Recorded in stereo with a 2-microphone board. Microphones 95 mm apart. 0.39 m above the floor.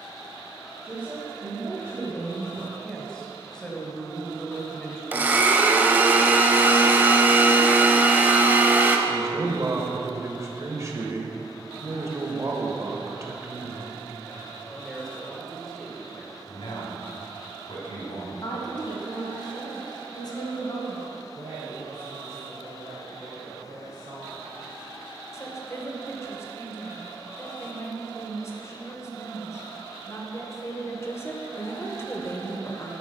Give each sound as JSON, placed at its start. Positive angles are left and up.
{"t": 0.8, "sound": "a woman speaking", "side_deg": -20, "distance_m": 2.0}
{"t": 2.8, "sound": "a woman speaking", "side_deg": 5, "distance_m": 1.4}
{"t": 5.1, "sound": "a blender", "side_deg": -20, "distance_m": 0.7}
{"t": 9.1, "sound": "a man speaking", "side_deg": -30, "distance_m": 1.2}
{"t": 14.7, "sound": "a man speaking", "side_deg": 5, "distance_m": 1.4}
{"t": 16.5, "sound": "a man speaking", "side_deg": 65, "distance_m": 2.5}
{"t": 18.4, "sound": "a woman speaking", "side_deg": 50, "distance_m": 2.0}
{"t": 21.4, "sound": "a woman speaking", "side_deg": -50, "distance_m": 2.0}
{"t": 25.3, "sound": "a woman speaking", "side_deg": 35, "distance_m": 1.4}
{"t": 31.0, "sound": "a woman speaking", "side_deg": 30, "distance_m": 0.9}